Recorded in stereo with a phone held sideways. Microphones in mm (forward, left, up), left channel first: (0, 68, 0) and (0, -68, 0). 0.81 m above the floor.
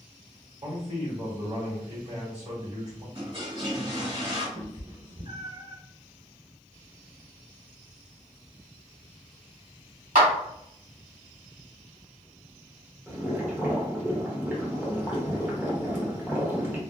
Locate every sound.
0.6 s a man speaking: 50° right (ahead or behind), 1.5 m
3.1 s a toilet flushing: 40° right (ahead or behind), 1.5 m
4.5 s a cat meowing: 40° right (ahead or behind), 1.4 m
10.2 s a clap: 75° right (ahead or behind), 1.5 m
13.1 s boiling: 15° right (ahead or behind), 0.7 m